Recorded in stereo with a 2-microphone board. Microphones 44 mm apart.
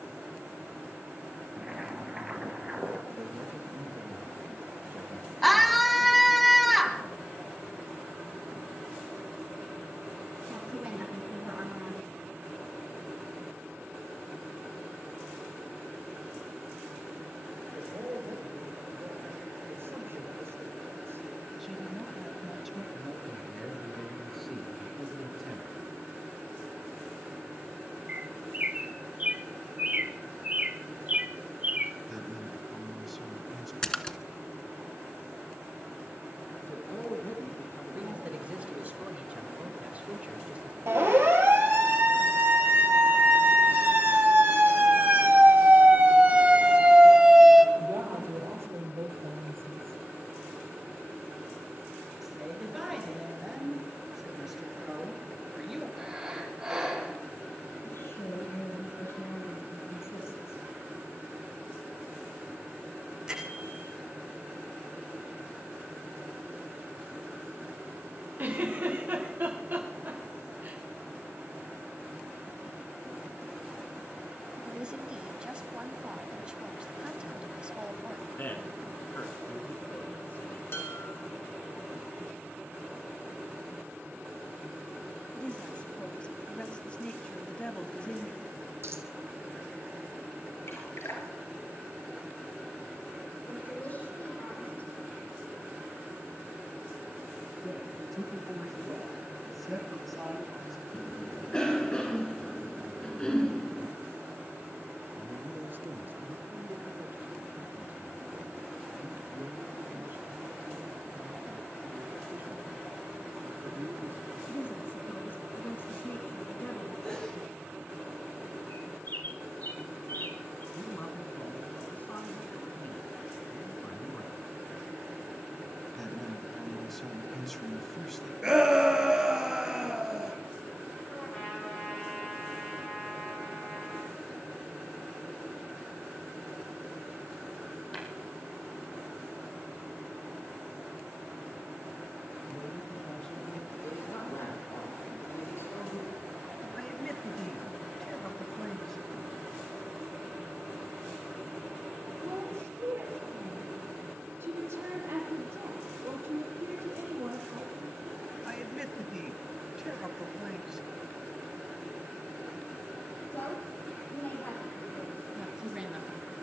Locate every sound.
1.6 s boiling: 15° right (ahead or behind), 3 m
3.1 s a man speaking: 60° right (ahead or behind), 3 m
5.4 s a scream: 5° left (ahead or behind), 1.2 m
10.5 s a woman speaking: 15° right (ahead or behind), 8 m
17.7 s a man speaking: 65° right (ahead or behind), 4 m
21.6 s a woman speaking: 5° right (ahead or behind), 1.1 m
22.9 s a man speaking: 5° left (ahead or behind), 4 m
28.1 s a bird: 40° right (ahead or behind), 1.2 m
32.1 s a man speaking: centre (ahead or behind), 1.1 m
33.8 s a splash: 15° left (ahead or behind), 1.0 m
36.6 s a man speaking: 50° left (ahead or behind), 2.5 m
37.9 s a man speaking: 35° right (ahead or behind), 2 m
40.9 s a siren: 65° right (ahead or behind), 6 m; by 47.7 s 5° right (ahead or behind), 1.7 m
47.8 s a woman speaking: 75° right (ahead or behind), 5.5 m
52.2 s a woman speaking: 10° right (ahead or behind), 4 m
56.0 s breathing: 15° right (ahead or behind), 7.5 m
57.8 s a woman speaking: 70° left (ahead or behind), 7 m
63.3 s a bell: 15° right (ahead or behind), 8.5 m
68.4 s a giggle: 45° right (ahead or behind), 5.5 m
74.6 s a woman speaking: 20° right (ahead or behind), 1.0 m
78.4 s a man speaking: 50° left (ahead or behind), 3 m
80.7 s dishes clattering: 70° left (ahead or behind), 2.5 m
85.3 s a woman speaking: 30° left (ahead or behind), 1.0 m
88.8 s a dropped coin: 65° right (ahead or behind), 1.9 m
90.7 s dripping: 75° left (ahead or behind), 6 m
93.5 s a woman speaking: 35° left (ahead or behind), 9 m
97.6 s a man speaking: centre (ahead or behind), 9.5 m
100.9 s a cough: 20° left (ahead or behind), 2.5 m
105.2 s a man speaking: 50° right (ahead or behind), 2.5 m
109.3 s a man speaking: 50° right (ahead or behind), 2 m
114.5 s a woman speaking: 55° left (ahead or behind), 2.5 m
117.0 s a sneeze: 20° left (ahead or behind), 4.5 m
118.7 s a bird: 55° left (ahead or behind), 2.5 m
120.8 s a man speaking: 45° left (ahead or behind), 3 m
126.0 s a man speaking: 5° left (ahead or behind), 1.6 m
128.4 s a shout: 15° right (ahead or behind), 4.5 m
131.1 s a trumpet: 25° left (ahead or behind), 7 m
137.9 s tapping: 10° left (ahead or behind), 5 m
142.5 s a man speaking: 20° left (ahead or behind), 1.7 m
143.8 s a man speaking: 70° left (ahead or behind), 9.5 m
146.7 s a man speaking: 15° left (ahead or behind), 1.5 m
152.2 s a woman speaking: 65° right (ahead or behind), 5 m
158.4 s a man speaking: 10° right (ahead or behind), 1.1 m
163.3 s a woman speaking: 45° left (ahead or behind), 7 m
165.3 s a woman speaking: 20° right (ahead or behind), 3.5 m